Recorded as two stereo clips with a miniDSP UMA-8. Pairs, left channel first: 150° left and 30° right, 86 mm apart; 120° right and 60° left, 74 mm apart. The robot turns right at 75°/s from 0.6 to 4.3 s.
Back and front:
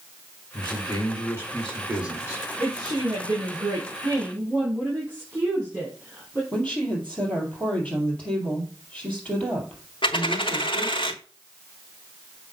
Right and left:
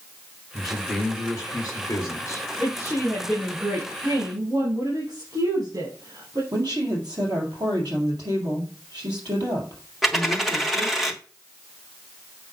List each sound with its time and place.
0.5 s a man speaking: 150° left, 3 m; by 2.5 s 70° right, 3 m
2.6 s a woman speaking: 85° right, 4 m; by 6.4 s 40° left, 4 m
6.5 s a woman speaking: 75° left, 3.5 m
10.0 s a dropped coin: 150° left, 1.3 m